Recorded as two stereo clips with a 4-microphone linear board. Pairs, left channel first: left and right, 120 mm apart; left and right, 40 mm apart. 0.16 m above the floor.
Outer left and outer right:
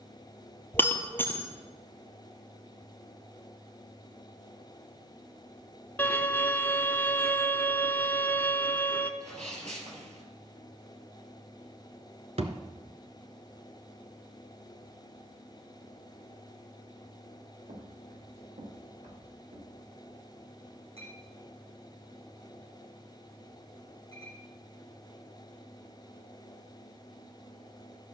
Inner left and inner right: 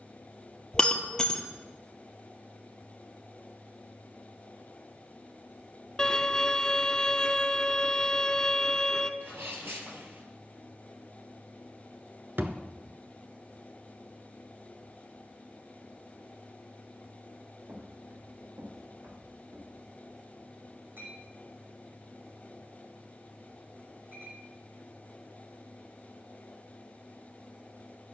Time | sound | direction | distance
0.7 | breaking glass | 15° left (ahead or behind) | 1.5 m
6.0 | a violin | 15° left (ahead or behind) | 0.9 m
9.2 | a sneeze | 70° right (ahead or behind) | 4 m
12.4 | a thud | 60° right (ahead or behind) | 1.1 m
17.7 | footsteps | 90° right | 6 m
21.0 | a clink | 55° right (ahead or behind) | 5.5 m